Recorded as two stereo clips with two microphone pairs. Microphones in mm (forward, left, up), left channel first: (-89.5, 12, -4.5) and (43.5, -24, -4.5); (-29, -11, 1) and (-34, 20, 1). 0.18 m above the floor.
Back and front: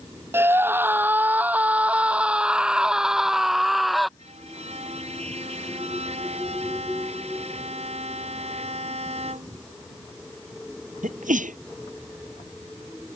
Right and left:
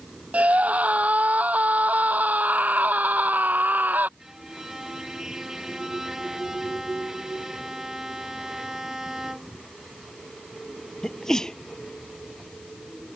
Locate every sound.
0.3 s a scream: 60° left; by 4.1 s 75° left
4.2 s a violin: 25° left
11.0 s a sneeze: 10° right